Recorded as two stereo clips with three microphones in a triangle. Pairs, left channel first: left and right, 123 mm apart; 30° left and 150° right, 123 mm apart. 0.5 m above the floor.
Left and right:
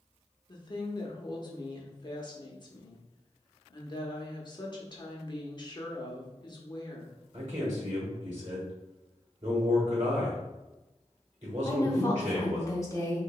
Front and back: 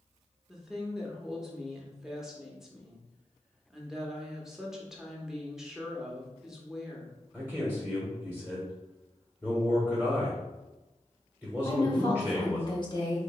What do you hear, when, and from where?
0.5 s a woman speaking: 125° left, 0.9 m
7.3 s a man speaking: 55° right, 1.2 m
11.7 s a woman speaking: 45° left, 1.2 m